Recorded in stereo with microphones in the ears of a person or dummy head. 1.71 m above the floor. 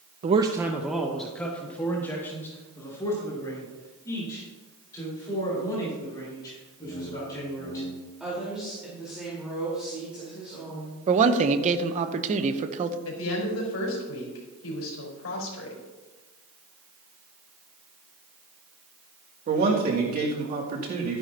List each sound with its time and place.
0.2 s a man speaking: 40° right (ahead or behind), 0.5 m; by 7.8 s 20° left (ahead or behind), 7.5 m
6.8 s a whoosh: 30° left (ahead or behind), 1.9 m
8.2 s a woman speaking: 5° right (ahead or behind), 4.5 m
11.1 s a man speaking: 40° right (ahead or behind), 0.9 m
13.1 s a woman speaking: 85° left, 4.5 m
19.5 s a man speaking: 45° right (ahead or behind), 2.5 m